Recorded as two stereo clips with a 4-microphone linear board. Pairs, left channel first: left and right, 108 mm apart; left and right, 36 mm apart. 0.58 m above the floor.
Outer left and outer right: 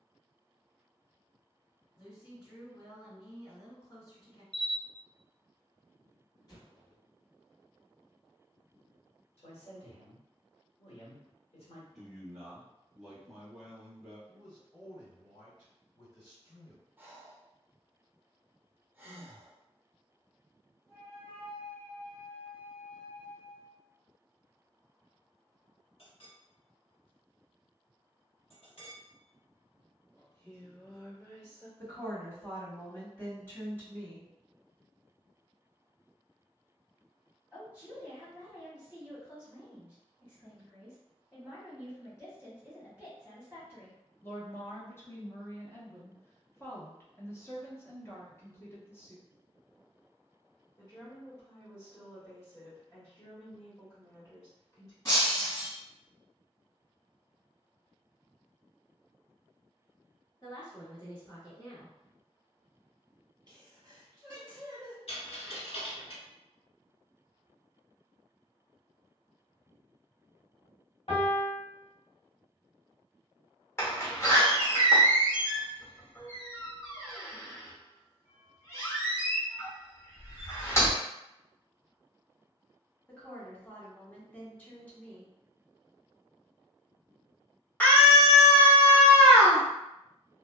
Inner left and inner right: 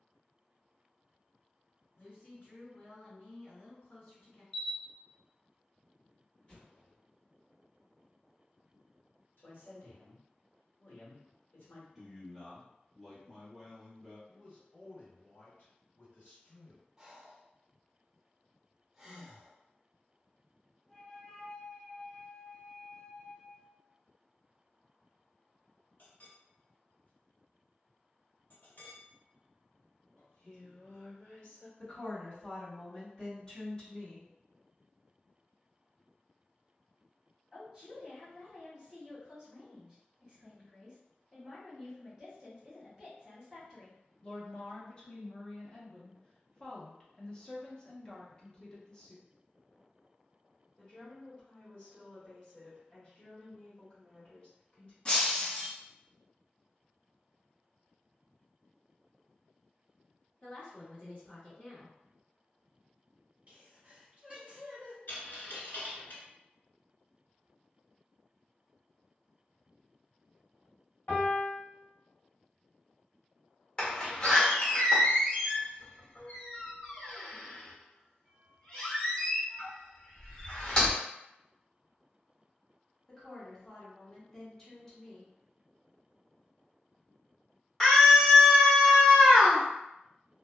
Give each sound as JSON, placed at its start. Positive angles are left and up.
{"t": 1.9, "sound": "a woman speaking", "side_deg": 50, "distance_m": 1.9}
{"t": 4.5, "sound": "a camera shutter", "side_deg": 10, "distance_m": 0.8}
{"t": 6.5, "sound": "an explosion", "side_deg": 35, "distance_m": 1.5}
{"t": 9.4, "sound": "a man speaking", "side_deg": 65, "distance_m": 1.4}
{"t": 11.9, "sound": "a man speaking", "side_deg": 0, "distance_m": 0.7}
{"t": 14.3, "sound": "a man speaking", "side_deg": 55, "distance_m": 1.7}
{"t": 17.0, "sound": "breathing", "side_deg": -15, "distance_m": 0.5}
{"t": 20.9, "sound": "a flute", "side_deg": 20, "distance_m": 1.3}
{"t": 26.0, "sound": "a clink", "side_deg": 65, "distance_m": 1.5}
{"t": 30.2, "sound": "singing", "side_deg": 30, "distance_m": 1.4}
{"t": 31.8, "sound": "a woman speaking", "side_deg": 20, "distance_m": 1.7}
{"t": 37.5, "sound": "a woman speaking", "side_deg": -10, "distance_m": 1.3}
{"t": 44.2, "sound": "a woman speaking", "side_deg": 25, "distance_m": 0.7}
{"t": 50.8, "sound": "a woman speaking", "side_deg": 30, "distance_m": 1.4}
{"t": 55.0, "sound": "breaking glass", "side_deg": 30, "distance_m": 1.4}
{"t": 60.4, "sound": "a woman speaking", "side_deg": 40, "distance_m": 1.3}
{"t": 63.5, "sound": "a sneeze", "side_deg": -35, "distance_m": 1.0}
{"t": 65.1, "sound": "a dropped coin", "side_deg": 70, "distance_m": 1.1}
{"t": 71.1, "sound": "a piano", "side_deg": 70, "distance_m": 1.5}
{"t": 73.8, "sound": "a door slam", "side_deg": 25, "distance_m": 0.9}
{"t": 83.1, "sound": "a woman speaking", "side_deg": 15, "distance_m": 0.8}
{"t": 87.8, "sound": "a scream", "side_deg": 15, "distance_m": 1.1}